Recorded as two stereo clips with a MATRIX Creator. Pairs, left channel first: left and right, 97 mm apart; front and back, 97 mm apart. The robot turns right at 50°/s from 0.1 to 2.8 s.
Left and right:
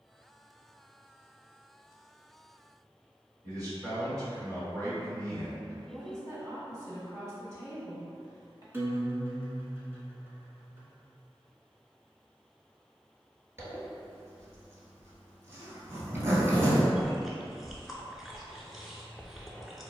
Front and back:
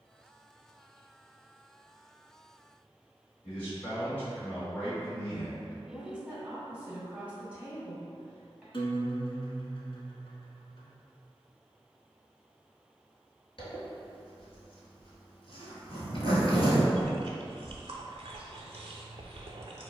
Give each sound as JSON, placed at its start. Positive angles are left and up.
{"t": 3.4, "sound": "a man speaking", "azimuth_deg": -65, "distance_m": 1.9}
{"t": 5.8, "sound": "a woman speaking", "azimuth_deg": -115, "distance_m": 1.2}
{"t": 8.7, "sound": "a guitar", "azimuth_deg": -25, "distance_m": 0.7}
{"t": 13.6, "sound": "a zipper", "azimuth_deg": -25, "distance_m": 0.9}
{"t": 17.0, "sound": "chewing", "azimuth_deg": -175, "distance_m": 0.5}